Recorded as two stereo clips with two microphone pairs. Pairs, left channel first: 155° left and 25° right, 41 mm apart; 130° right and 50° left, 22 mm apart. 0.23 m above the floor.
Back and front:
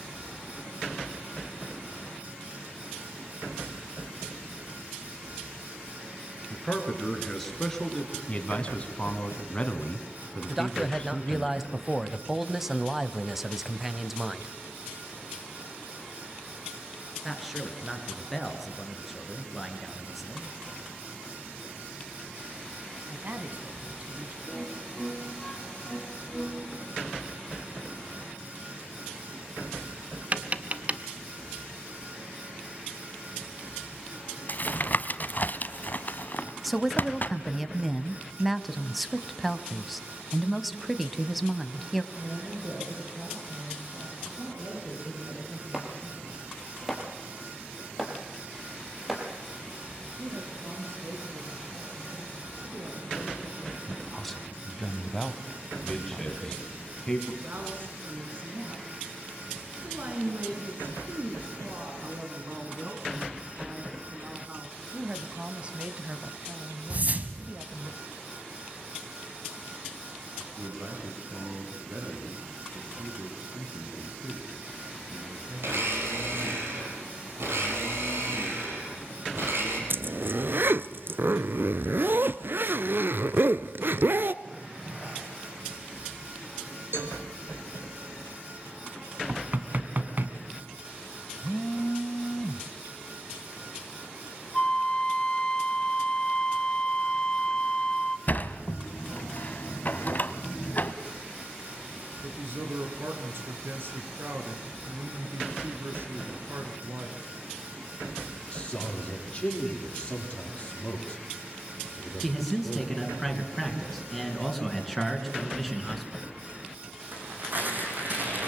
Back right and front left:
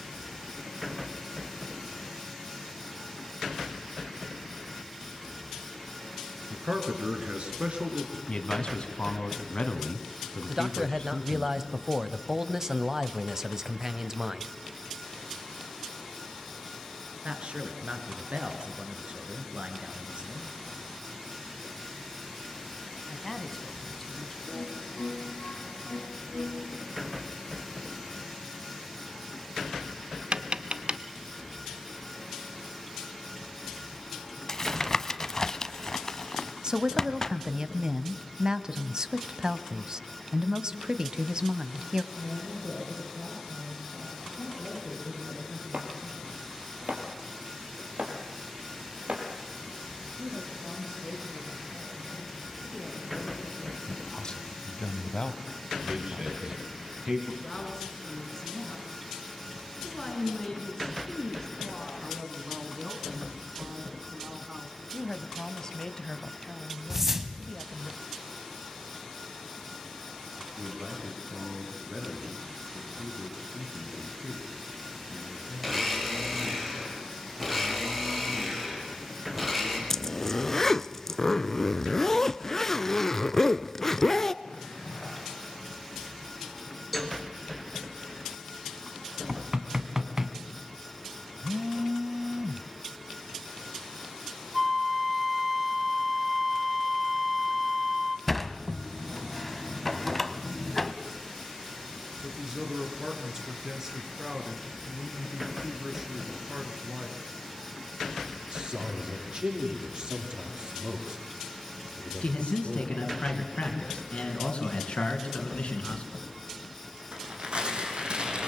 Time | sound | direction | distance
6.5 | a man speaking | 75° left | 3.5 m
8.3 | a man speaking | 150° right | 2.0 m
10.5 | a man speaking | 45° left | 1.1 m
17.2 | a man speaking | 60° left | 3.5 m
23.1 | a man speaking | 50° right | 2.5 m
24.4 | a violin | 120° right | 3.5 m
30.3 | tapping | 25° left | 1.0 m
34.5 | tapping | 175° left | 1.0 m
36.6 | a woman speaking | 60° left | 1.1 m
42.1 | a woman speaking | 50° right | 9.5 m
45.7 | chopping | 60° left | 4.5 m
50.2 | a woman speaking | 25° right | 7 m
53.9 | a man speaking | 120° right | 1.9 m
55.8 | a man speaking | 80° left | 2.5 m
57.4 | a woman speaking | 55° right | 3.5 m
62.0 | a man speaking | 15° left | 3 m
64.9 | a woman speaking | 70° right | 1.6 m
66.9 | a whoosh | 10° right | 1.5 m
70.6 | a man speaking | 15° right | 4.5 m
75.6 | a blender | 35° right | 6.5 m
79.9 | a zipper | 55° right | 0.6 m
84.4 | an explosion | 85° right | 5.5 m
86.9 | a cowbell | 45° right | 3 m
89.3 | knocking | straight ahead | 2 m
91.4 | a phone buzzing | 95° left | 0.8 m
94.5 | a flute | 130° left | 0.9 m
98.3 | a sliding door | 150° left | 1.2 m
102.2 | a man speaking | 10° right | 3.5 m
108.5 | a man speaking | 90° left | 6 m
112.2 | a man speaking | 115° right | 3.5 m
117.1 | tearing paper | 15° left | 4.5 m